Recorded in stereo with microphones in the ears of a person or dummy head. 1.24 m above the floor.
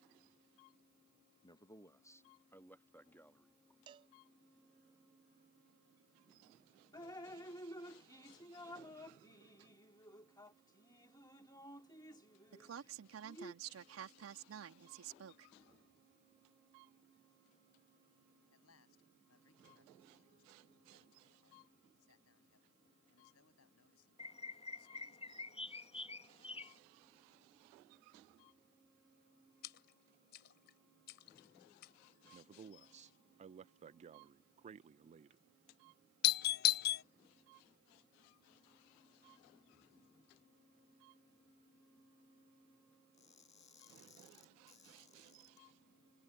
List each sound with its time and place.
1.4 s a man speaking: 20° left (ahead or behind); by 3.8 s 10° left (ahead or behind)
3.9 s a cowbell: 30° right (ahead or behind)
6.9 s dripping: 20° left (ahead or behind)
12.5 s a woman speaking: 75° right (ahead or behind)
18.5 s a man speaking: 85° left
24.2 s a bird: 30° left (ahead or behind)
29.6 s a splash: 60° left (ahead or behind)
32.3 s a man speaking: 35° right (ahead or behind)
36.2 s a doorbell: 50° left (ahead or behind)
43.1 s crushing: 35° left (ahead or behind)